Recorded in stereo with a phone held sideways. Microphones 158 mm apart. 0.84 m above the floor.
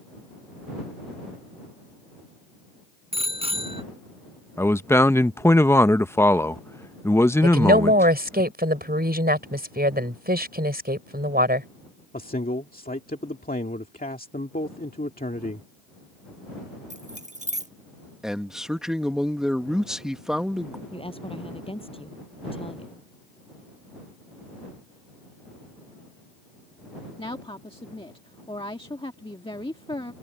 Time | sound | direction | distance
3.1 | a bicycle bell | 35° right (ahead or behind) | ?
4.6 | a man speaking | 15° left (ahead or behind) | ?
7.4 | a woman speaking | 80° right | ?
12.1 | a man speaking | 65° left (ahead or behind) | ?
16.9 | keys jangling | 50° right (ahead or behind) | ?
18.2 | a man speaking | 5° right (ahead or behind) | ?
20.9 | a woman speaking | 35° left (ahead or behind) | ?
27.2 | a woman speaking | 35° left (ahead or behind) | ?